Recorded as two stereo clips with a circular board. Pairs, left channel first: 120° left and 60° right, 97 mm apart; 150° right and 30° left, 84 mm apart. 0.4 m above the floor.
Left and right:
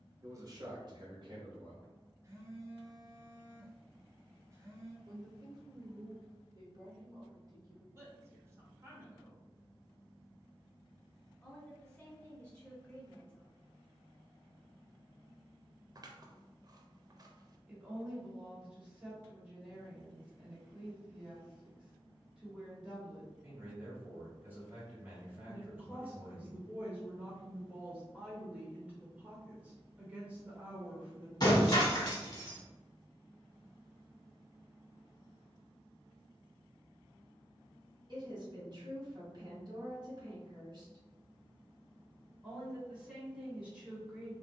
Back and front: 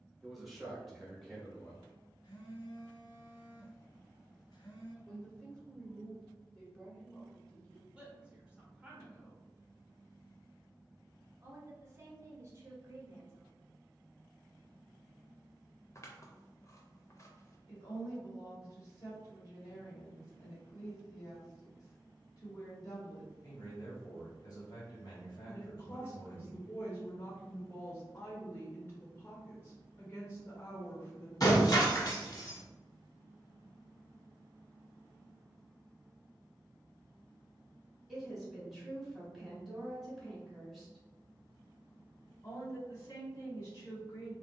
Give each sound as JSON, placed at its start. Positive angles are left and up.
{"t": 0.2, "sound": "a man speaking", "azimuth_deg": -50, "distance_m": 1.0}
{"t": 2.2, "sound": "a phone buzzing", "azimuth_deg": -120, "distance_m": 0.9}
{"t": 5.0, "sound": "a woman speaking", "azimuth_deg": -70, "distance_m": 1.3}
{"t": 8.0, "sound": "a woman speaking", "azimuth_deg": -30, "distance_m": 1.1}
{"t": 11.4, "sound": "a woman speaking", "azimuth_deg": 55, "distance_m": 1.3}
{"t": 15.9, "sound": "scissors", "azimuth_deg": -100, "distance_m": 0.5}
{"t": 17.7, "sound": "a woman speaking", "azimuth_deg": -135, "distance_m": 1.7}
{"t": 23.4, "sound": "a man speaking", "azimuth_deg": -125, "distance_m": 1.8}
{"t": 25.5, "sound": "a woman speaking", "azimuth_deg": -120, "distance_m": 0.9}
{"t": 31.4, "sound": "breaking glass", "azimuth_deg": 165, "distance_m": 1.2}
{"t": 38.1, "sound": "a woman speaking", "azimuth_deg": -55, "distance_m": 1.7}
{"t": 42.4, "sound": "a woman speaking", "azimuth_deg": -135, "distance_m": 1.9}